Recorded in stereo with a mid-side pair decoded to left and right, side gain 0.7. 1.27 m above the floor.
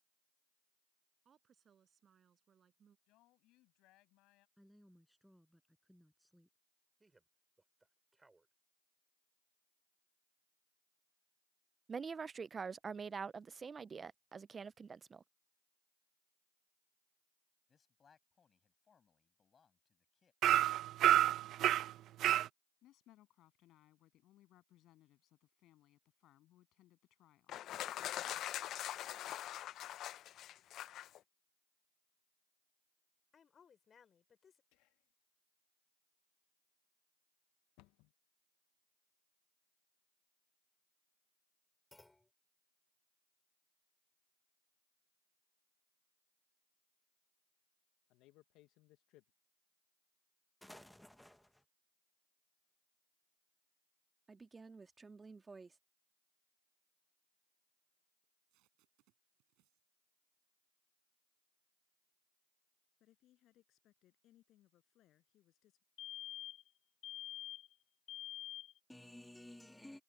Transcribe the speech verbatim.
All Priscilla's smiles were like moon. Don't you drag my... I lay on my straw, but I could not sleep. He him, what that coward. Many of our streetcars are made out of the same idea as a can of condensed milk. This black pony had formerly belonged to the kid. Miss Meadowcroft and I were the only representatives of the family at the farm who attended the trial. I am always manly, but this... A neighbor pays him this tribute. I began with trembling voice. But if he had expected anything of a flare, he was disappointed.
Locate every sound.
1.2 s a woman speaking: 35° right; by 3.0 s 30° right
3.1 s a woman speaking: 60° left
4.6 s a woman speaking: straight ahead
7.0 s a man speaking: 10° right
11.9 s a woman speaking: 25° right
17.7 s a man speaking: 30° left
20.4 s hammering: 50° right
22.8 s a woman speaking: 50° left
27.5 s crushing: 50° left
33.3 s a woman speaking: 30° left
34.7 s whispering: 65° left
37.8 s a cupboard door: 70° left
41.9 s a clunk: 10° left
48.1 s a man speaking: 60° left
50.6 s an explosion: 5° left
54.3 s a woman speaking: 20° right
58.2 s tape being pulled: 65° right
63.0 s a woman speaking: 50° left
66.0 s a fire alarm: 45° left
68.9 s a guitar: 5° left